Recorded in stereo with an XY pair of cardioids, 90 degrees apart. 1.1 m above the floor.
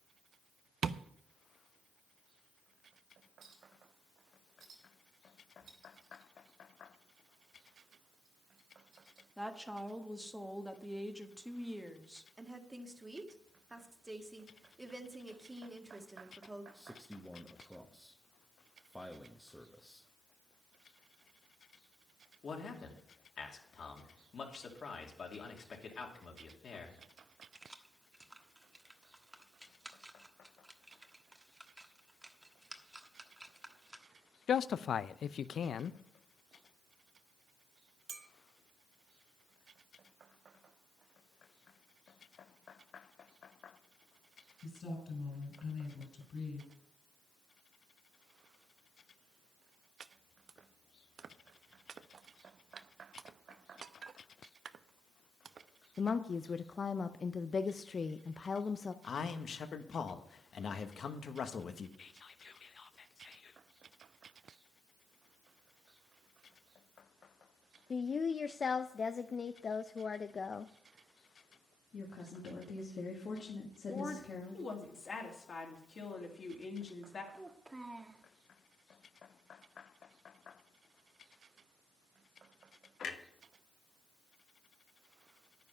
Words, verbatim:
That child was sold at the age of two years. And had things to eat? Asked Stacy, evincing a keen interest in the proposal. Sixty-one across. Filing service. What happened? Asked Tom, much surprised by the unexpected outcome of the affair. Justify it if you can. He stopped a moment, unable to breathe. The monkeys were to climb up into the biggest tree and pile themselves... I am Shepherd Paul, and I have come to wrestle with you. Do you yourselves designate those who are to go? Your cousin Dorothy is very fortunate, said Missus Carroll. He wasn't satisfied with killing a few Injuns. That...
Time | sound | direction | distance
0.8 | tapping | 60° right | 0.6 m
3.4 | a clink | 65° right | 4.5 m
9.4 | a woman speaking | 5° right | 1.3 m
12.4 | a woman speaking | 20° right | 1.7 m
16.7 | a man speaking | straight ahead | 1.2 m
22.4 | a man speaking | 50° left | 2.5 m
27.6 | keys jangling | 15° right | 1.3 m
34.5 | a man speaking | 60° left | 0.5 m
38.1 | a clink | 60° right | 1.3 m
44.6 | a woman speaking | 55° left | 5 m
50.0 | chopping | 55° right | 0.6 m
56.0 | a woman speaking | 40° left | 0.6 m
59.0 | a man speaking | 55° left | 1.3 m
62.0 | whispering | 45° left | 0.8 m
67.9 | a woman speaking | 40° left | 0.6 m
71.9 | a woman speaking | 50° left | 1.9 m
73.9 | a woman speaking | 50° left | 3 m
77.3 | a child speaking | 20° right | 1.3 m
83.0 | a clunk | 60° left | 1.2 m